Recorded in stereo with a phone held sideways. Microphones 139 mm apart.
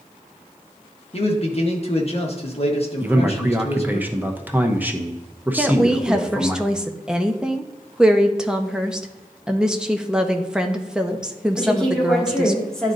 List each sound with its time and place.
1.1 s a man speaking: 45° left (ahead or behind), 1.3 m
3.0 s a man speaking: 10° right (ahead or behind), 0.7 m
5.6 s a woman speaking: 5° right (ahead or behind), 0.6 m
11.6 s a woman speaking: 5° left (ahead or behind), 2 m